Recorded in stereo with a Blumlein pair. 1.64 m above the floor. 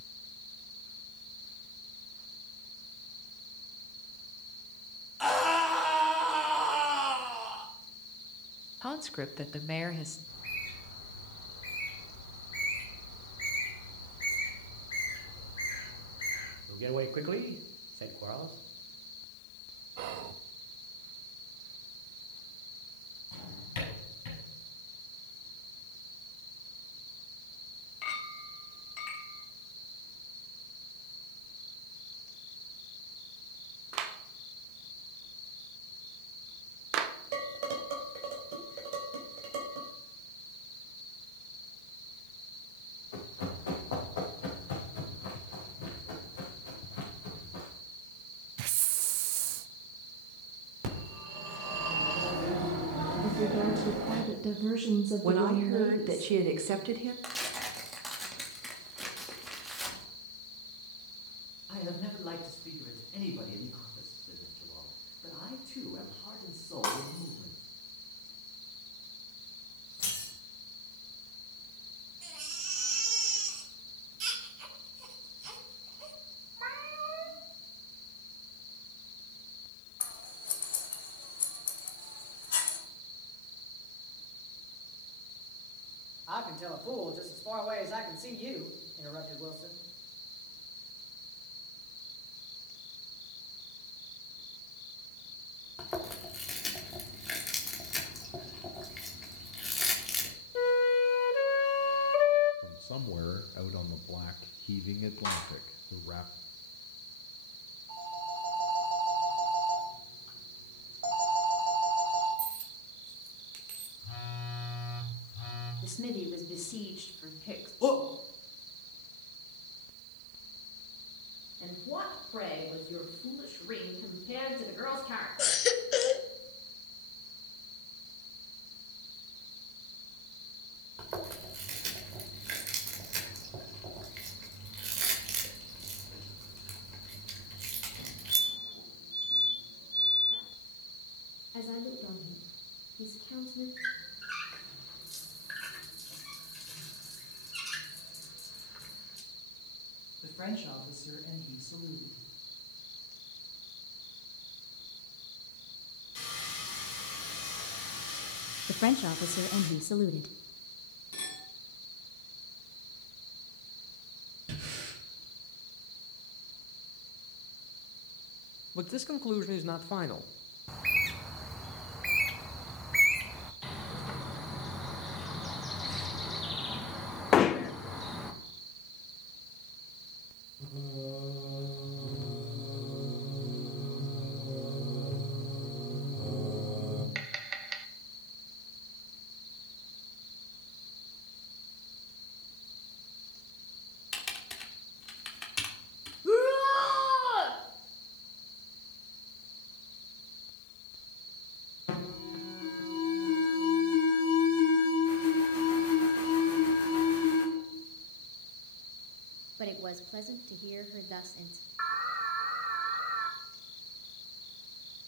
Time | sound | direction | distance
5.2 | a scream | 5° left | 4 m
8.8 | a woman speaking | 10° left | 1.3 m
10.3 | a bird | 65° left | 10 m
16.7 | a man speaking | 65° right | 1.5 m
20.0 | whispering | 50° right | 0.9 m
23.3 | a drawer | 55° left | 8.5 m
28.0 | a clink | 35° left | 3.5 m
33.9 | a clap | 40° right | 1.5 m
37.3 | dishes clattering | 45° right | 4.5 m
43.1 | running footsteps | 60° left | 6.5 m
48.6 | a hiss | 45° right | 0.6 m
50.8 | a phone ringing | 40° right | 4.5 m
53.2 | a woman speaking | 25° right | 2 m
55.2 | a woman speaking | 50° right | 2 m
57.2 | tearing paper | 5° right | 3.5 m
61.7 | a man speaking | 30° left | 4 m
66.8 | breaking glass | 60° left | 8 m
72.2 | a baby crying | 35° right | 6.5 m
76.6 | a cat meowing | 55° right | 2.5 m
80.0 | scissors | 65° left | 2 m
86.3 | a man speaking | 10° right | 6 m
95.8 | chewing | 10° left | 3.5 m
100.5 | a flute | 45° left | 1.6 m
102.6 | a man speaking | 65° left | 0.6 m
105.2 | a clap | 70° left | 9.5 m
107.9 | a phone ringing | 65° right | 4 m
112.4 | a dropped coin | 50° right | 3 m
114.0 | a phone buzzing | 55° left | 3.5 m
115.8 | a woman speaking | 30° left | 3 m
117.8 | a shout | 35° left | 3.5 m
121.6 | a woman speaking | 60° left | 3.5 m
125.4 | a baby crying | 35° left | 1.2 m
131.0 | chewing | 35° right | 3.5 m
138.0 | a fire alarm | 65° left | 8.5 m
141.5 | a woman speaking | 60° left | 2.5 m
143.8 | a squeak | 5° right | 3.5 m
150.2 | a woman speaking | 60° left | 6 m
156.2 | sawing | 50° left | 6.5 m
158.7 | a woman speaking | 60° left | 0.5 m
161.1 | a clink | 70° left | 9 m
164.5 | breathing | 45° right | 2.5 m
168.8 | a man speaking | 50° left | 0.8 m
170.7 | a bird | 5° right | 1.0 m
173.6 | a bird | 5° left | 2.5 m
177.3 | hammering | 25° left | 0.8 m
180.6 | singing | 5° right | 4.5 m
187.2 | tapping | 20° right | 1.3 m
194.1 | typing on a keyboard | 10° left | 3 m
196.2 | a shout | 5° left | 1.9 m
201.9 | an alarm | 60° left | 3 m
209.6 | a woman speaking | 60° right | 0.7 m
211.8 | an alarm | straight ahead | 5 m